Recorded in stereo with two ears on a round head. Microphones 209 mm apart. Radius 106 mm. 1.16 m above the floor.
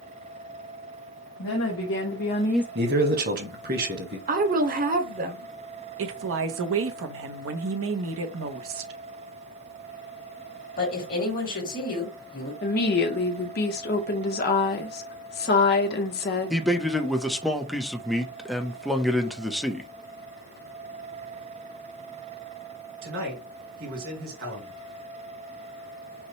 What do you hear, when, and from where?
1.4 s a woman speaking: 70° left (ahead or behind), 1.7 m; by 2.6 s 10° right (ahead or behind), 0.6 m
2.8 s a man speaking: 40° right (ahead or behind), 1.2 m
4.3 s a woman speaking: 35° right (ahead or behind), 0.8 m
6.0 s a woman speaking: 65° right (ahead or behind), 0.8 m
10.8 s a woman speaking: 40° left (ahead or behind), 2.5 m
12.6 s a woman speaking: 45° left (ahead or behind), 1.0 m
16.5 s a man speaking: centre (ahead or behind), 0.7 m
23.0 s a man speaking: 55° right (ahead or behind), 2.5 m